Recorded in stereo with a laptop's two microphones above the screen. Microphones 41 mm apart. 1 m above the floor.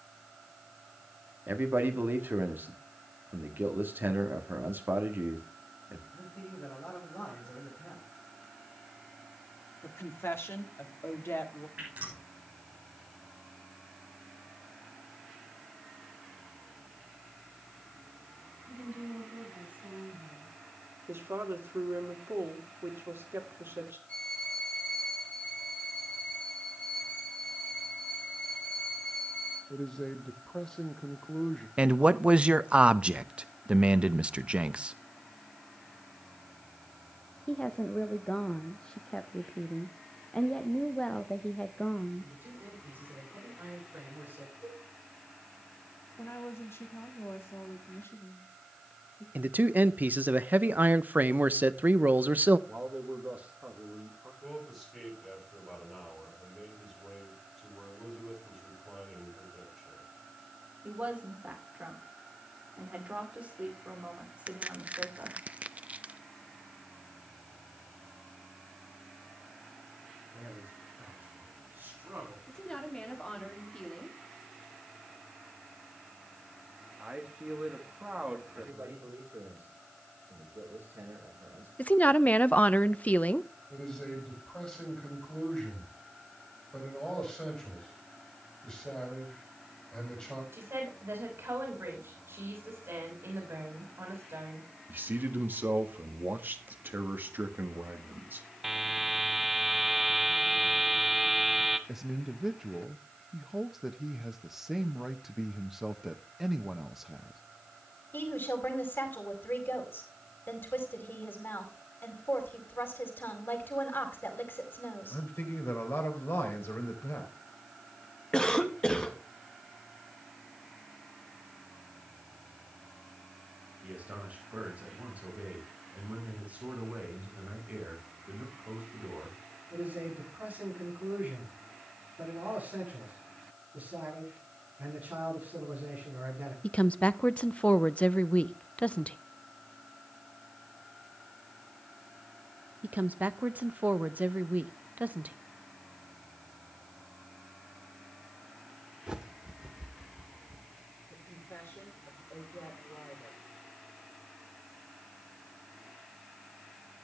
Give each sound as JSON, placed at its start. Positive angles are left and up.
{"t": 1.5, "sound": "a man speaking", "side_deg": -55, "distance_m": 1.5}
{"t": 6.1, "sound": "a man speaking", "side_deg": 50, "distance_m": 6.5}
{"t": 9.8, "sound": "a woman speaking", "side_deg": 85, "distance_m": 1.9}
{"t": 11.8, "sound": "dripping", "side_deg": -40, "distance_m": 8.5}
{"t": 18.7, "sound": "a woman speaking", "side_deg": -40, "distance_m": 10.0}
{"t": 21.1, "sound": "a woman speaking", "side_deg": -80, "distance_m": 2.5}
{"t": 24.1, "sound": "a violin", "side_deg": 40, "distance_m": 5.0}
{"t": 29.7, "sound": "a man speaking", "side_deg": 20, "distance_m": 0.6}
{"t": 31.8, "sound": "a man speaking", "side_deg": -30, "distance_m": 0.6}
{"t": 37.5, "sound": "a woman speaking", "side_deg": 25, "distance_m": 0.6}
{"t": 42.2, "sound": "a man speaking", "side_deg": -50, "distance_m": 9.5}
{"t": 44.6, "sound": "a cowbell", "side_deg": -20, "distance_m": 8.0}
{"t": 46.2, "sound": "a woman speaking", "side_deg": 80, "distance_m": 2.0}
{"t": 49.4, "sound": "a man speaking", "side_deg": -45, "distance_m": 0.6}
{"t": 52.7, "sound": "a man speaking", "side_deg": -40, "distance_m": 1.9}
{"t": 54.4, "sound": "a man speaking", "side_deg": 5, "distance_m": 7.0}
{"t": 60.8, "sound": "a woman speaking", "side_deg": -35, "distance_m": 3.5}
{"t": 64.5, "sound": "a crack", "side_deg": -40, "distance_m": 0.6}
{"t": 70.3, "sound": "a man speaking", "side_deg": -50, "distance_m": 8.0}
{"t": 72.5, "sound": "a woman speaking", "side_deg": 25, "distance_m": 2.5}
{"t": 77.0, "sound": "a man speaking", "side_deg": -25, "distance_m": 1.6}
{"t": 78.5, "sound": "a man speaking", "side_deg": -80, "distance_m": 3.5}
{"t": 81.8, "sound": "a woman speaking", "side_deg": 40, "distance_m": 0.5}
{"t": 83.7, "sound": "a man speaking", "side_deg": 25, "distance_m": 7.0}
{"t": 90.5, "sound": "a woman speaking", "side_deg": -85, "distance_m": 5.5}
{"t": 94.9, "sound": "a man speaking", "side_deg": -55, "distance_m": 1.6}
{"t": 98.6, "sound": "a buzzer", "side_deg": -5, "distance_m": 1.1}
{"t": 101.9, "sound": "a man speaking", "side_deg": -10, "distance_m": 0.9}
{"t": 108.1, "sound": "a woman speaking", "side_deg": 65, "distance_m": 4.5}
{"t": 115.1, "sound": "a man speaking", "side_deg": 85, "distance_m": 4.0}
{"t": 118.3, "sound": "a cough", "side_deg": 25, "distance_m": 1.4}
{"t": 123.8, "sound": "a man speaking", "side_deg": -35, "distance_m": 5.5}
{"t": 129.7, "sound": "a man speaking", "side_deg": -40, "distance_m": 9.0}
{"t": 136.6, "sound": "a woman speaking", "side_deg": 35, "distance_m": 0.5}
{"t": 142.8, "sound": "a woman speaking", "side_deg": -40, "distance_m": 0.6}
{"t": 149.1, "sound": "a bird", "side_deg": -25, "distance_m": 1.3}
{"t": 151.1, "sound": "a woman speaking", "side_deg": 75, "distance_m": 4.0}